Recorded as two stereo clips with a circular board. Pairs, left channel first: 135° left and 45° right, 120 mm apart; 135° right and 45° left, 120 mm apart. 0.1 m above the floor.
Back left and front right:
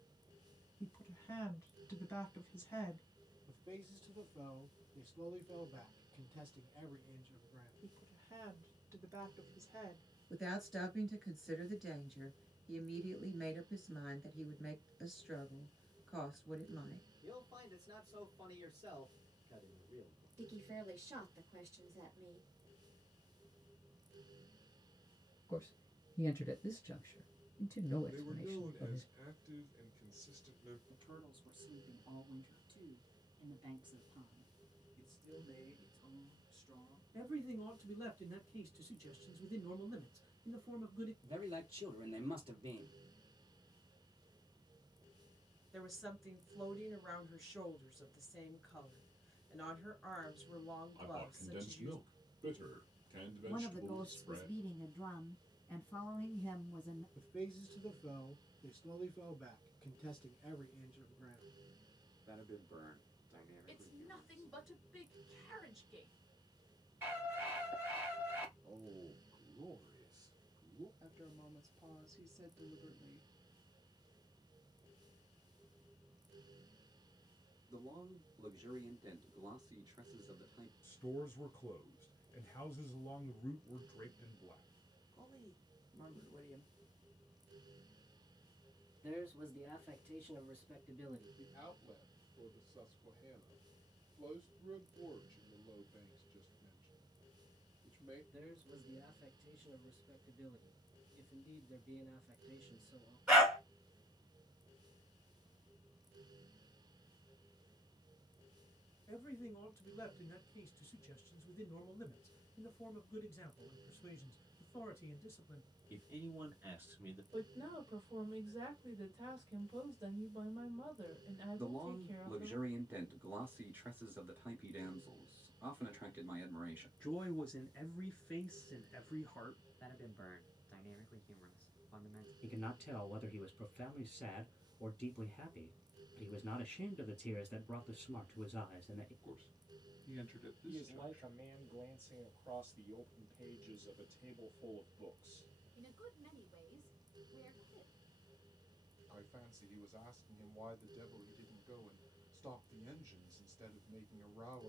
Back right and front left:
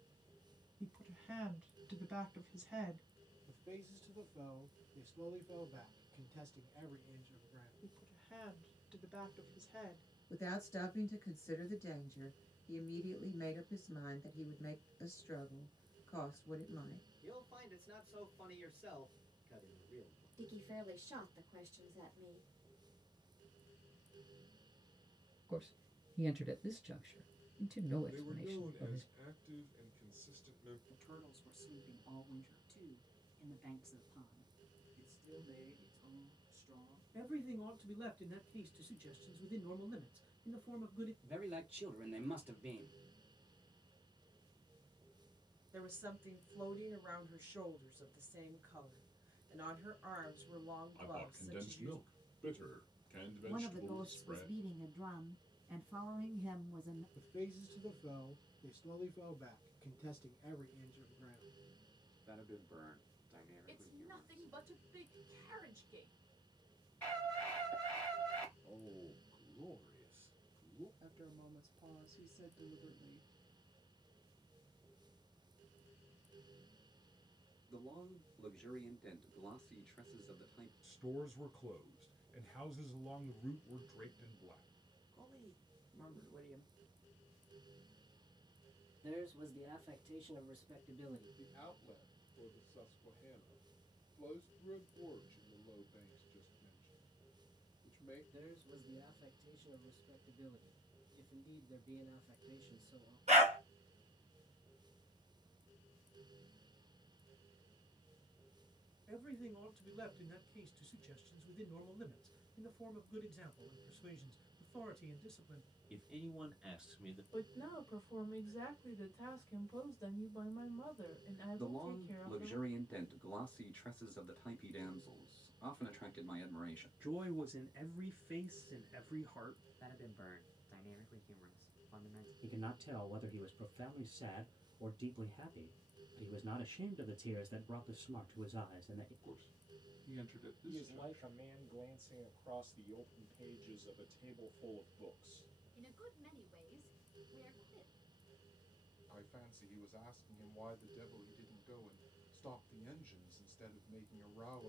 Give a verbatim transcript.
He put a hand to the back of his head. With faces to the foe, they slowly fell back, contesting every inch of ground. He put a hand to the back of his head. Without stopping to consider the danger, he immediately made up his mind that he would make the struggle, cost what it might. You'll find it's not so funny yourself, cutting the real. Dickie fairly shot the questions at me. Of course, he entered at this juncture into no they explanation were known of as his active and consistent members. The turtles were sleeping all winter, too, in the banks of the pond. It still made its own straw. Everything ought to be left in that case to suggestions within normal limits, in the form of good... Very like children they must have been. There was something floating around her shoulders of the same color, and on her arms were long gloves. I bought condensed milk, bitter, canned vegetables. One of the ghosts was beating a drum, and following him was an... With faces to the foe, they slowly fell back, contesting every inch of ground. That had been burned. It's nothing but a big carriage gate. Oh, glorious. After a moment's pause, he said deliberately, the long, luxuriant and glossy tresses of the type... Stores were closed, and houses along the route were draped in black. Golly, murmured William. Theirs was the affectation of respectability. The outlet for the Susquehanna flows through a gorge in the low banks just mentioned, which make... Theirs was the affectation of respectability, if indeed there be an affectation so often. Everything ought to be left in that case to suggestions within normal limits, in the form of good example and persuasions, authority and discipline. If anyone asks me the... But now perform exactly the task imposed on you by my mother, and I will long, take care of The long, luxuriant and glossy tresses of the Typee damsels often attracted my admiration. Joy was in every face and every heart. That had been burned, dynamically humorous, fundamental. He could not tell whether he was profoundly sad or deeply happy. But he was not ashamed of the tears that brought the smart to his eyes, and that... Of course. He entered it. He is like a man glancing across the open pages of a table full of books. In a good many ways, we're fit. I fancy he was asking him why the devil he didn't go and stop the engines instead of making a row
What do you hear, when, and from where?
0.8 s a woman speaking: 115° left, 1.3 m
3.5 s a man speaking: 15° right, 1.8 m
7.8 s a woman speaking: 30° right, 1.3 m
10.3 s a woman speaking: 130° right, 1.2 m
17.2 s a man speaking: 30° right, 2 m
20.4 s a woman speaking: straight ahead, 1.8 m
25.5 s a man speaking: 130° left, 1.4 m
28.1 s a man speaking: 15° right, 2.0 m
30.9 s a woman speaking: 50° right, 1.9 m
35.0 s a man speaking: 50° left, 1.8 m
37.1 s a man speaking: 15° right, 1.6 m
41.2 s a man speaking: 30° right, 1.6 m
45.7 s a woman speaking: 45° left, 1.5 m
51.0 s a man speaking: 60° right, 1.9 m
53.5 s a woman speaking: 95° left, 1.6 m
57.1 s a man speaking: 130° right, 1.7 m
62.3 s a man speaking: 15° right, 1.7 m
63.7 s a woman speaking: 45° left, 1.6 m
67.0 s a scream: 75° right, 1.7 m
68.6 s a man speaking: 20° right, 1.5 m
71.0 s a woman speaking: 15° left, 1.8 m
77.7 s a man speaking: 55° right, 1.2 m
80.8 s a man speaking: 135° left, 1.3 m
85.1 s a woman speaking: 35° right, 2.0 m
89.0 s a man speaking: 20° left, 1.6 m
91.4 s a man speaking: 70° right, 1.8 m
98.3 s a man speaking: 40° left, 1.5 m
103.3 s a dog barking: 35° left, 1.2 m
109.1 s a man speaking: 150° left, 1.1 m
115.9 s a man speaking: 25° right, 1.1 m
117.3 s a woman speaking: 80° right, 1.4 m
121.6 s a man speaking: 80° right, 1.3 m
127.0 s a man speaking: 75° left, 1.7 m
129.8 s a man speaking: 165° right, 1.1 m
132.4 s a man speaking: 45° left, 1.4 m
139.2 s a man speaking: 20° left, 1.9 m
140.7 s a man speaking: straight ahead, 1.7 m
145.7 s a woman speaking: 45° right, 2.0 m
149.1 s a man speaking: 70° right, 1.6 m